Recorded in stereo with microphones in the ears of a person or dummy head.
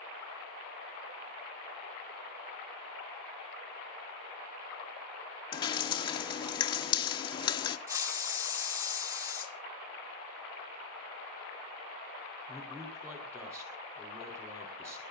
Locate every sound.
5.5 s dripping: 25° left (ahead or behind), 0.7 m
7.9 s a hiss: 15° right (ahead or behind), 1.4 m
12.5 s a man speaking: 15° right (ahead or behind), 5 m